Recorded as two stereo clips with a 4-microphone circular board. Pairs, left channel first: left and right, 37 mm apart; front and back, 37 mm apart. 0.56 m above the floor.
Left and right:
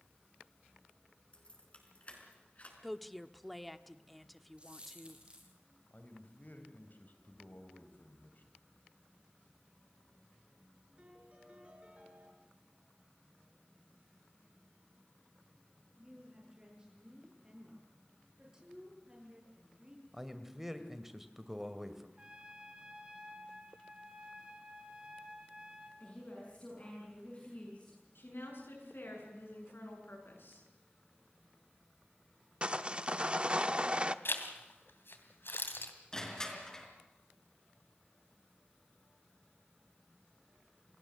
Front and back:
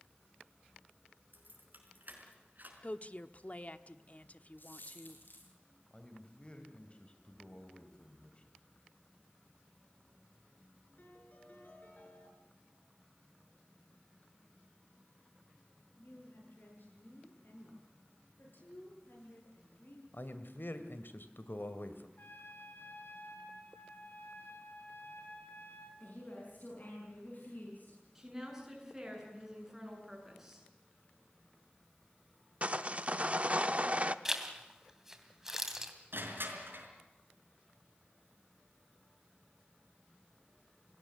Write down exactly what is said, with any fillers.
Go to your play-acting aunt if you want to. I am very anxious to go away from Russia. You have drenched me and mine for two hundred three. I am very anxious to go away from. The hero, still angry, refused. She now stood fair for his infernal purpose.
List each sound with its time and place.
1.3 s keys jangling: 150° left, 4.5 m; by 2.7 s 140° left, 5 m
2.8 s a woman speaking: straight ahead, 1.0 m
4.6 s a dropped coin: 30° right, 4 m
5.9 s a man speaking: 55° left, 3 m
11.0 s a piano: 35° right, 6 m
16.0 s a woman speaking: 15° right, 9 m
20.1 s a man speaking: 5° right, 2.5 m
22.2 s a trumpet: 20° right, 3 m
26.0 s a woman speaking: 35° left, 6 m
28.1 s a woman speaking: 100° left, 8.5 m
32.6 s sawing: 140° right, 0.9 m
34.2 s a zipper: 100° left, 2.5 m
36.1 s crushing: 165° left, 4.5 m